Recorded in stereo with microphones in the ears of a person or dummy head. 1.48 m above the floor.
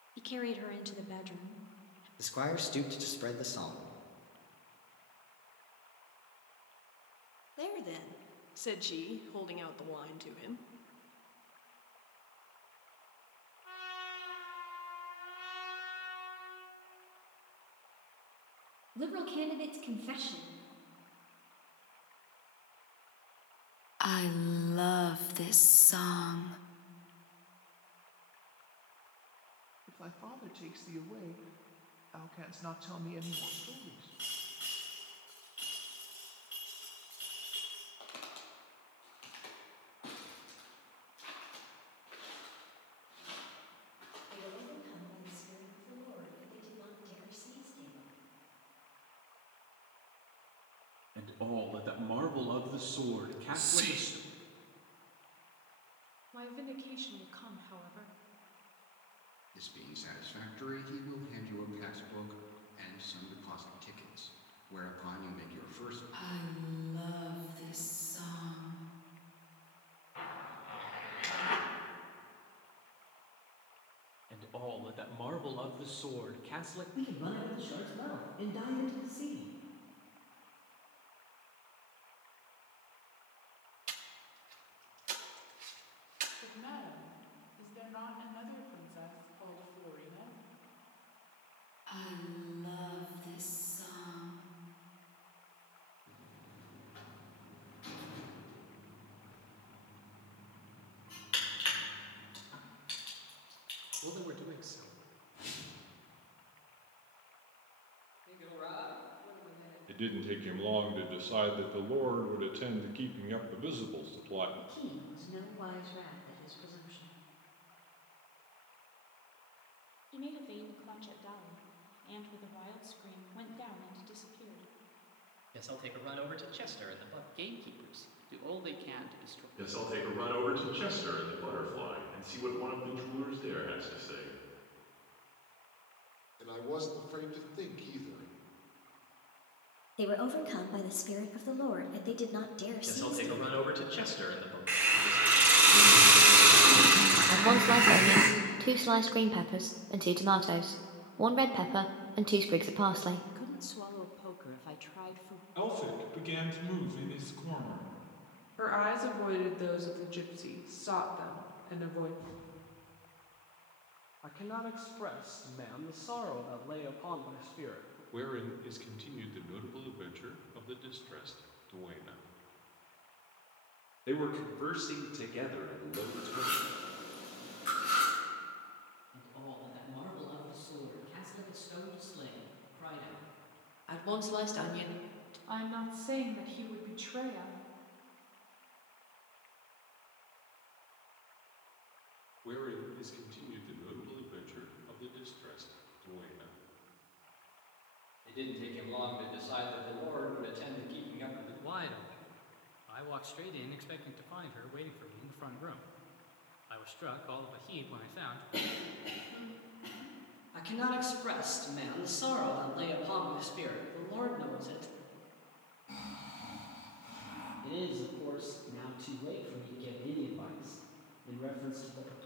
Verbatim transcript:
He carried her into the bedroom. The squire stooped to spread the psalm. There then, said she, holding out the wine to him. Liberal candidate's confession. I love this song. If thy father takes thee away, thou canst not tell me any more stories. They were overcome by the Spirit of the Lord, but they did not dare seize David. And all at that marvel of the sword cast like a stone. My vindication will come, however. This being satisfactory, he will hand you a passbook and some deposit tickets, whereupon you make your first... I love this song. And all at that marvel of the sword cast like... We can run out of the shark's mouth and dive into the sea. I love this song. Well, then we're doing so. It didn't take him long to decide that the Lord would attend to keeping up the visible supply. The king was no wise rat at his presumption. He made a vain clutch at Dolly, and with a wild scream went down and disappeared. Guess I'll take a run over to Chester and the Buck gamekeepers. Do all they can to destroy. Guess I'll take a run over to Chester and the Butterfly and see what one of the jewelers there has to say. And I wasn't afraid to think either. They were overcome by the Spirit of the Lord, and they did not dare seize. Guess I'll take a run over to Chester and the Buck. Add one sliced onion, two sliced green peppers, and two tomatoes. One red pepper, and two sprigs of parsley. I couldn't swallow a poker if I tried for... Elphick began to move in his corner. Her eyes avoided those of the gypsy, sought them, and avoided them. I cannot express, ma'am, the sorrow that lay upon my spirit. Wherein is continued the notable adventure of the distressed Duenna. They were conversing together in low tones. And all at that marvel of the sword, cast like a stone to slay, cried out. Add one sliced onion. I'm not saying that he would betray us. Wherein is continued the notable adventure of the distressed Duenna. It didn't take him long to decide that the Lord would attend to keeping up with it. Wide open. I walked straight in, expecting to find her waiting for me in the front room. I was struck all of a heap when I found... I cannot express to man the sorrow that lay upon my spirit. The Lord knows it. It is, of course, now too late for me to give any advice in reference to the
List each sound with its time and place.
0.2 s a woman speaking: 45° left (ahead or behind), 1.0 m
2.2 s a man speaking: 65° left (ahead or behind), 1.3 m
7.6 s a woman speaking: 75° left (ahead or behind), 0.7 m
13.6 s a trumpet: 75° left (ahead or behind), 3 m
18.9 s a woman speaking: 40° right (ahead or behind), 1.4 m
24.0 s a woman speaking: 75° left (ahead or behind), 0.5 m
29.9 s a man speaking: 5° right (ahead or behind), 0.7 m
33.2 s a clink: 5° right (ahead or behind), 4.5 m
38.0 s footsteps: 55° left (ahead or behind), 2.5 m; by 45.3 s 30° left (ahead or behind), 9 m
44.3 s a woman speaking: 20° left (ahead or behind), 5.5 m
51.1 s a man speaking: 75° right (ahead or behind), 0.9 m
53.2 s whispering: 45° right (ahead or behind), 0.6 m
56.3 s a woman speaking: 15° right (ahead or behind), 0.9 m
59.5 s a man speaking: 60° left (ahead or behind), 2.5 m
66.1 s a woman speaking: 25° left (ahead or behind), 5 m
70.2 s a zipper: 35° left (ahead or behind), 1.6 m
74.3 s a man speaking: 5° left (ahead or behind), 0.6 m
77.0 s a man speaking: 35° left (ahead or behind), 1.5 m
83.9 s breathing: 45° right (ahead or behind), 1.2 m
86.4 s a woman speaking: 85° left, 2.5 m
91.9 s a woman speaking: 40° left (ahead or behind), 3.5 m
96.1 s a buzzer: 50° left (ahead or behind), 3 m
101.3 s crushing: 35° left (ahead or behind), 2.5 m
104.0 s a man speaking: 80° right, 1.0 m
105.3 s a whoosh: 50° left (ahead or behind), 1.3 m
108.3 s a woman speaking: 70° left (ahead or behind), 3.5 m
109.9 s a man speaking: 35° right (ahead or behind), 0.8 m
114.6 s a woman speaking: 75° left (ahead or behind), 1.3 m
120.1 s a woman speaking: 30° left (ahead or behind), 2.0 m
125.5 s a man speaking: 60° right (ahead or behind), 1.5 m
127.3 s a man speaking: 60° right (ahead or behind), 1.0 m
129.6 s a man speaking: 5° right (ahead or behind), 4 m
136.4 s a man speaking: 45° left (ahead or behind), 3 m
140.0 s a woman speaking: 70° left (ahead or behind), 1.2 m
142.9 s a man speaking: 80° left, 2 m
144.7 s a hiss: 10° right (ahead or behind), 0.6 m
147.3 s a woman speaking: 20° right (ahead or behind), 0.6 m
153.3 s a woman speaking: 75° left (ahead or behind), 0.7 m
155.6 s a man speaking: 60° left (ahead or behind), 4.5 m
158.6 s a woman speaking: 60° left (ahead or behind), 1.4 m
162.2 s writing: 55° left (ahead or behind), 2.5 m
164.2 s a man speaking: 20° left (ahead or behind), 0.6 m
168.1 s a man speaking: 5° right (ahead or behind), 1.6 m
174.1 s a man speaking: 45° left (ahead or behind), 1.8 m
175.9 s cutlery clinking: 45° left (ahead or behind), 3.5 m
179.1 s a man speaking: 85° left, 4.5 m
183.9 s a woman speaking: 65° left (ahead or behind), 1.8 m
185.5 s a woman speaking: 25° right (ahead or behind), 1.1 m
192.4 s a man speaking: 80° left, 3.5 m
198.2 s a man speaking: 60° left (ahead or behind), 3.5 m
201.6 s a man speaking: 80° left, 1.1 m
208.5 s a cough: 55° left (ahead or behind), 4 m
210.5 s a man speaking: 60° left (ahead or behind), 3 m
215.9 s snoring: 55° left (ahead or behind), 4.5 m
217.6 s a man speaking: 25° left (ahead or behind), 1.6 m